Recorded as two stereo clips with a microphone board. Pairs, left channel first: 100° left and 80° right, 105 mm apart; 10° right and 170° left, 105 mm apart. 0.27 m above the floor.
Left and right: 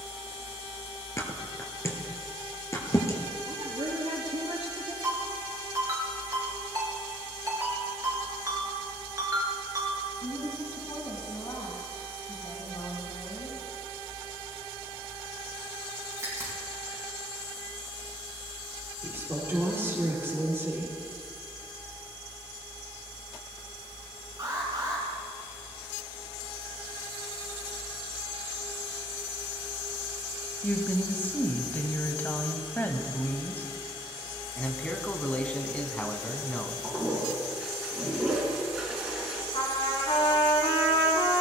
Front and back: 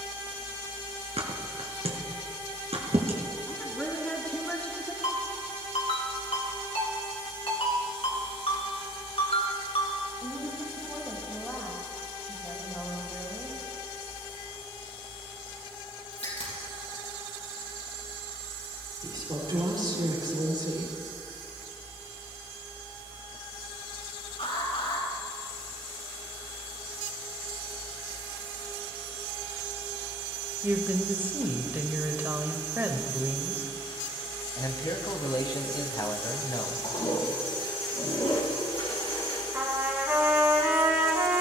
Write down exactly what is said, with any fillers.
He spoke to us, Your Excellency. You've been deceived in your Italian friend, Louise. An empirical relation is, however, known.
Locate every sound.
1.2 s a thud: 160° left, 2.0 m
3.5 s a woman speaking: 90° right, 4 m
5.0 s a ringtone: 25° right, 3 m
10.2 s a woman speaking: 75° left, 2.5 m
16.1 s a crack: 15° right, 5.5 m
19.0 s a woman speaking: 145° right, 5.5 m
24.4 s an alarm: 25° right, 6 m
30.6 s a woman speaking: 135° left, 1.2 m
34.6 s a man speaking: 25° left, 1.5 m
36.8 s a toilet flushing: 5° left, 2.5 m
39.5 s a trumpet: 100° left, 2.5 m